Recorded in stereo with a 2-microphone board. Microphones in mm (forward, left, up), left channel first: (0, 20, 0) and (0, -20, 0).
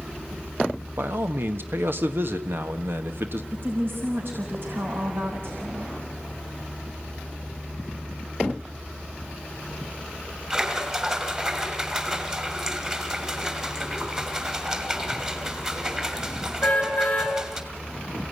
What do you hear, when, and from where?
1.0 s a man speaking: 60° right (ahead or behind), 1.3 m
3.5 s a woman speaking: 65° right (ahead or behind), 5.5 m
10.5 s a splash: 20° right (ahead or behind), 2.5 m
16.6 s a car horn: 35° left (ahead or behind), 6 m